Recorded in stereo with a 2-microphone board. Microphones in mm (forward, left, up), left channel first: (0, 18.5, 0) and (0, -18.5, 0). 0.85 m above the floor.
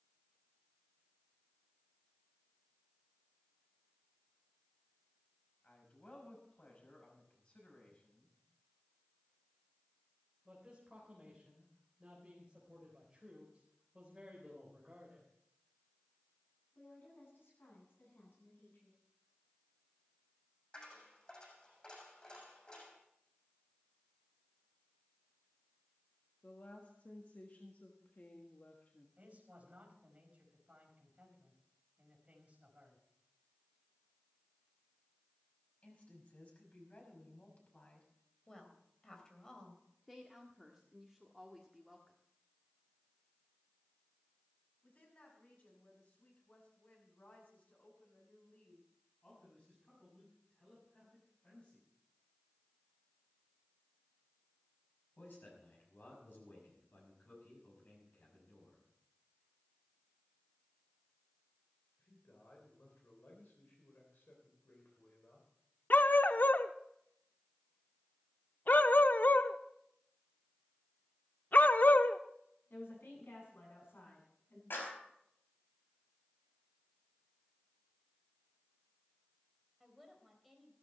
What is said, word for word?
I dwell with pleasure on the consideration But this proclamation, not being supported by troops, was very little regarded. Leota thus describes the Phantom of Hatred. The last sensations of pain left him. His was not the nature to find contentment in the things of earth. Instances could be readily multiplied. Well, after all, stay at Elmhurst and you shall always be welcome. Within that region where the sweet west wind rises to open a new leaf. Often this is coupled with telepathic frenzy. Twice that night, Rod was awakened by Mukoki opening the cabin door. If he died and left her a legacy, she would accept it gratefully enough. There was a faint gaslight outside, and I wouldn't want any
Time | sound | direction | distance
5.6 | a man speaking | 40° left (ahead or behind) | 6.5 m
10.4 | a man speaking | 15° right (ahead or behind) | 4 m
16.8 | a woman speaking | 80° left | 9 m
20.7 | a dropped coin | 25° left (ahead or behind) | 6 m
26.4 | a woman speaking | 50° left (ahead or behind) | 1.5 m
29.2 | a man speaking | 35° right (ahead or behind) | 5 m
35.8 | a woman speaking | 40° left (ahead or behind) | 5.5 m
38.5 | a woman speaking | 20° left (ahead or behind) | 3.5 m
40.1 | a woman speaking | 5° left (ahead or behind) | 1.6 m
44.8 | a woman speaking | 45° left (ahead or behind) | 6 m
49.2 | a man speaking | 35° left (ahead or behind) | 6 m
55.2 | a man speaking | 65° left (ahead or behind) | 6 m
62.0 | a man speaking | 75° left (ahead or behind) | 3 m
65.9 | a dog barking | 60° left (ahead or behind) | 0.6 m
72.7 | a woman speaking | 80° left | 7 m
74.7 | a clap | 75° left (ahead or behind) | 5 m
79.8 | a woman speaking | centre (ahead or behind) | 3.5 m